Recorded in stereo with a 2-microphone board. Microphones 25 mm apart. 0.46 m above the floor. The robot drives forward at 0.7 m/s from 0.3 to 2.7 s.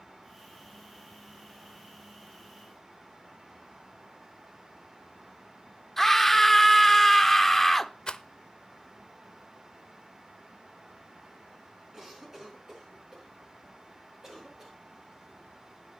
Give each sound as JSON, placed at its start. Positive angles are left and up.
{"t": 6.0, "sound": "a scream", "side_deg": 10, "distance_m": 0.8}
{"t": 8.1, "sound": "a rattle", "side_deg": 30, "distance_m": 0.7}
{"t": 11.9, "sound": "a cough", "side_deg": -15, "distance_m": 4.5}